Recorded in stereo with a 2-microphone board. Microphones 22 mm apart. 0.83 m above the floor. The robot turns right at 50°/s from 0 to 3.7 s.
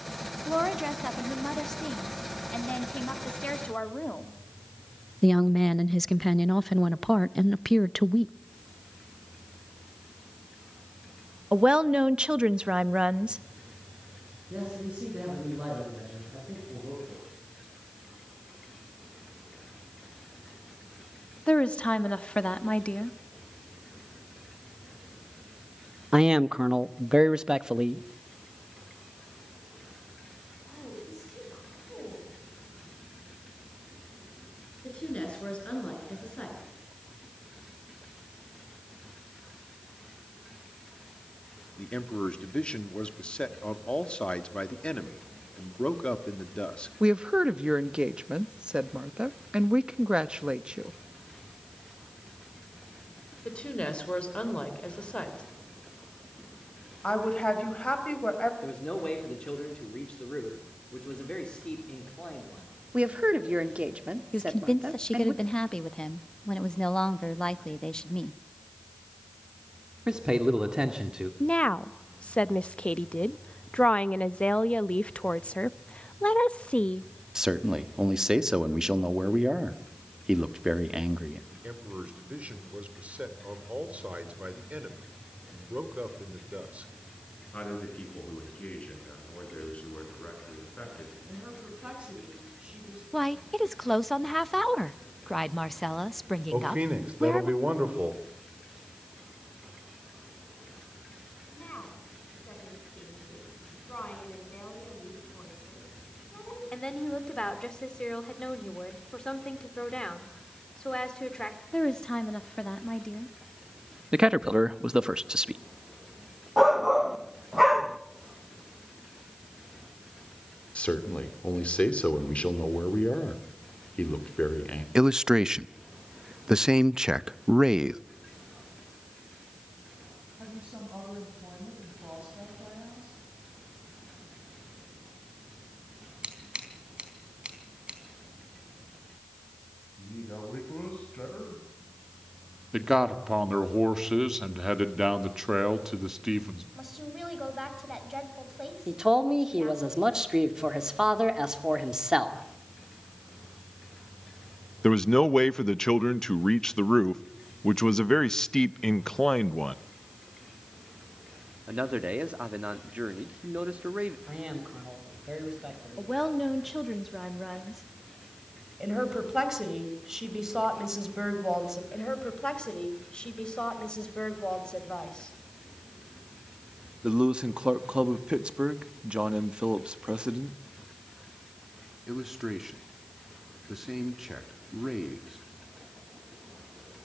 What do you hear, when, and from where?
0.5 s a woman speaking: 40° right, 2 m; by 4.4 s 125° left, 2 m
5.2 s a woman speaking: 5° left (ahead or behind), 0.5 m
11.5 s a woman speaking: 45° right (ahead or behind), 0.7 m
14.5 s a man speaking: 80° right, 9 m
21.5 s a woman speaking: 60° left (ahead or behind), 1.4 m
26.1 s a man speaking: 30° right (ahead or behind), 0.6 m
30.6 s a woman speaking: 20° left (ahead or behind), 6.5 m
34.8 s a woman speaking: 55° left (ahead or behind), 10 m
41.8 s a man speaking: 50° left (ahead or behind), 1.5 m
47.0 s a woman speaking: 45° right (ahead or behind), 0.7 m
53.5 s a woman speaking: 55° left (ahead or behind), 3.5 m
57.0 s a woman speaking: 45° left (ahead or behind), 4 m
58.6 s a man speaking: 50° left (ahead or behind), 3 m
62.9 s a woman speaking: 70° right (ahead or behind), 1.7 m
64.3 s a woman speaking: 35° left (ahead or behind), 0.8 m
70.1 s a man speaking: 35° right (ahead or behind), 1.6 m
71.4 s a woman speaking: 55° left (ahead or behind), 0.6 m
77.3 s a man speaking: 25° right (ahead or behind), 1.3 m
81.5 s a man speaking: 80° right, 3 m
87.5 s a man speaking: 60° left (ahead or behind), 8.5 m
91.2 s a woman speaking: 50° right (ahead or behind), 9.5 m
93.1 s a woman speaking: 5° left (ahead or behind), 0.6 m
96.5 s a man speaking: 65° right (ahead or behind), 2.5 m
101.5 s a woman speaking: 85° left, 9 m
106.7 s a woman speaking: 35° left (ahead or behind), 3 m
111.7 s a woman speaking: 35° left (ahead or behind), 1.1 m
114.1 s a man speaking: 35° right (ahead or behind), 0.8 m
116.6 s a shout: 10° right (ahead or behind), 0.9 m
120.8 s a man speaking: 65° left (ahead or behind), 2.5 m
125.0 s a man speaking: 30° right (ahead or behind), 0.5 m
130.4 s a woman speaking: 65° right (ahead or behind), 5 m
136.2 s scissors: 50° right (ahead or behind), 4 m
140.0 s a man speaking: 60° left (ahead or behind), 4.5 m
142.7 s a man speaking: 25° right (ahead or behind), 1.7 m
146.8 s a woman speaking: 10° right (ahead or behind), 4.5 m
148.9 s a man speaking: 30° right (ahead or behind), 2 m
154.8 s a man speaking: 20° left (ahead or behind), 0.6 m
161.7 s a man speaking: 70° right (ahead or behind), 1.3 m
164.3 s a man speaking: 40° right (ahead or behind), 4.5 m
166.0 s a woman speaking: 5° right (ahead or behind), 1.4 m
168.8 s a woman speaking: 20° right (ahead or behind), 4 m
171.9 s a woman speaking: 40° left (ahead or behind), 3.5 m
177.0 s a man speaking: 50° right (ahead or behind), 1.1 m
182.1 s a man speaking: 15° right (ahead or behind), 1.6 m